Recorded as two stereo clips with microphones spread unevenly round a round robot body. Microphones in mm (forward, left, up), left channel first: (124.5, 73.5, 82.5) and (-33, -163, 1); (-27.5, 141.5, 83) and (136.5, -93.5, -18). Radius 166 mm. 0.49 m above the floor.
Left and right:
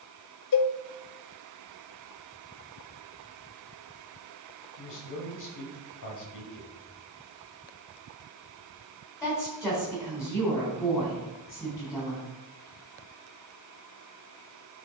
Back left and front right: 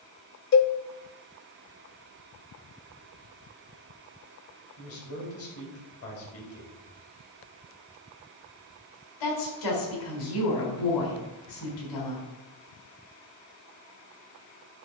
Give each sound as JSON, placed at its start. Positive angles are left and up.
{"t": 0.5, "sound": "a cowbell", "azimuth_deg": 85, "distance_m": 0.6}
{"t": 4.8, "sound": "a man speaking", "azimuth_deg": 85, "distance_m": 3.5}
{"t": 9.2, "sound": "a woman speaking", "azimuth_deg": 140, "distance_m": 4.5}